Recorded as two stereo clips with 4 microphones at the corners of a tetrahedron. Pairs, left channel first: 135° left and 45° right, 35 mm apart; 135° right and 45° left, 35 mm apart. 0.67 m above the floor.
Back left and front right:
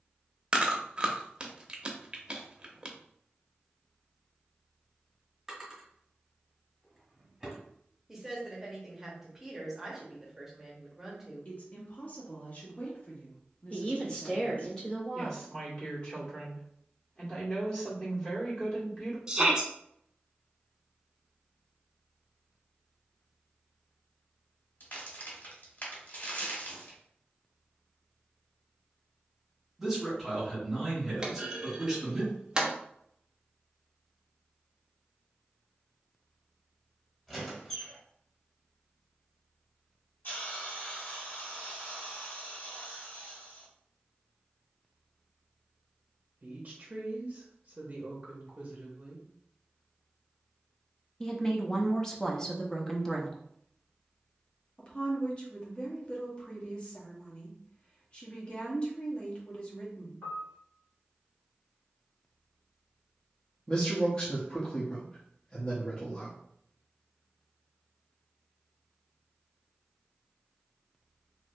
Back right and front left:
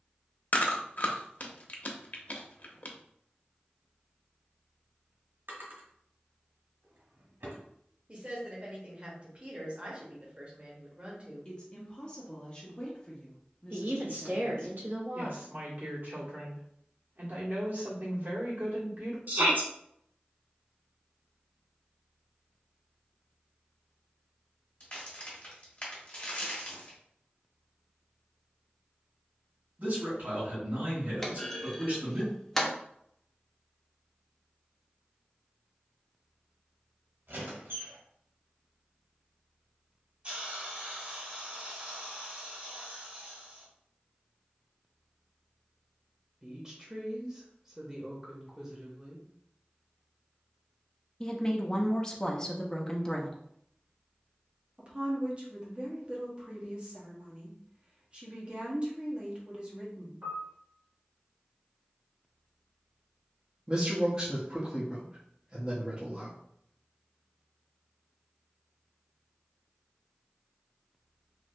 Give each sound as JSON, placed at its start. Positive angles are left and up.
{"t": 0.5, "sound": "chewing", "azimuth_deg": -105, "distance_m": 0.5}
{"t": 5.5, "sound": "a drawer", "azimuth_deg": 40, "distance_m": 1.5}
{"t": 8.1, "sound": "a woman speaking", "azimuth_deg": 25, "distance_m": 1.0}
{"t": 11.4, "sound": "a woman speaking", "azimuth_deg": 170, "distance_m": 1.0}
{"t": 13.7, "sound": "a woman speaking", "azimuth_deg": 60, "distance_m": 1.6}
{"t": 15.1, "sound": "a woman speaking", "azimuth_deg": 70, "distance_m": 1.7}
{"t": 19.3, "sound": "a shout", "azimuth_deg": 25, "distance_m": 1.4}
{"t": 24.8, "sound": "a crack", "azimuth_deg": 170, "distance_m": 1.7}
{"t": 29.8, "sound": "a man speaking", "azimuth_deg": 35, "distance_m": 1.6}
{"t": 31.2, "sound": "a clunk", "azimuth_deg": -70, "distance_m": 0.7}
{"t": 37.3, "sound": "a squeak", "azimuth_deg": 50, "distance_m": 1.4}
{"t": 40.2, "sound": "a hiss", "azimuth_deg": 100, "distance_m": 2.0}
{"t": 46.4, "sound": "a woman speaking", "azimuth_deg": -20, "distance_m": 0.7}
{"t": 51.2, "sound": "a woman speaking", "azimuth_deg": -175, "distance_m": 0.6}
{"t": 54.8, "sound": "a woman speaking", "azimuth_deg": 90, "distance_m": 1.1}
{"t": 60.2, "sound": "a piano", "azimuth_deg": 75, "distance_m": 1.6}
{"t": 63.7, "sound": "a man speaking", "azimuth_deg": 85, "distance_m": 0.7}